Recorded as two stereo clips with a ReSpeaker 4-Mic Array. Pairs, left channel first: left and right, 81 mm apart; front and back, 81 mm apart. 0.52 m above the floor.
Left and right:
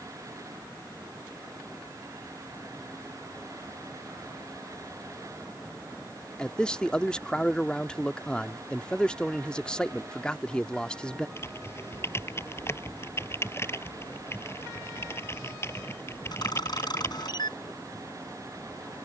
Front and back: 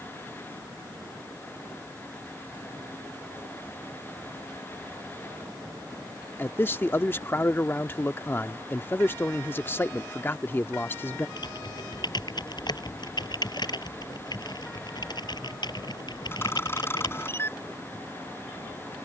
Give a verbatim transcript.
At this, the others crowded around to look on, and Featherstone in his excitement forgot that he had lost his bet.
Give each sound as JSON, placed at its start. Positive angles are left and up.
{"t": 6.4, "sound": "a man speaking", "azimuth_deg": 25}
{"t": 11.4, "sound": "typing on a keyboard", "azimuth_deg": 30}
{"t": 16.3, "sound": "a camera shutter", "azimuth_deg": 60}